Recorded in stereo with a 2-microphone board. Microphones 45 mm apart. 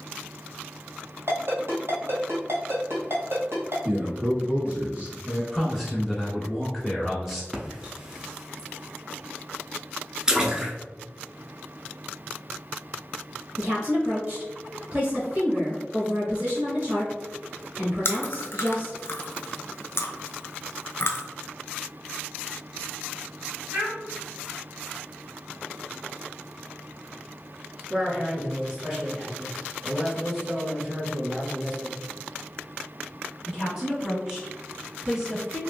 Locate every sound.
1.3 s a ringtone: 65° right (ahead or behind), 1.5 m
3.9 s a man speaking: 35° right (ahead or behind), 1.2 m
5.5 s a man speaking: 5° right (ahead or behind), 1.1 m
7.5 s a splash: 15° right (ahead or behind), 0.8 m
13.6 s a woman speaking: 35° right (ahead or behind), 1.8 m
18.1 s chewing: 60° left (ahead or behind), 0.6 m
23.7 s a child speaking: 45° right (ahead or behind), 1.8 m
27.8 s a man speaking: 10° right (ahead or behind), 1.7 m
33.5 s a woman speaking: 10° right (ahead or behind), 1.5 m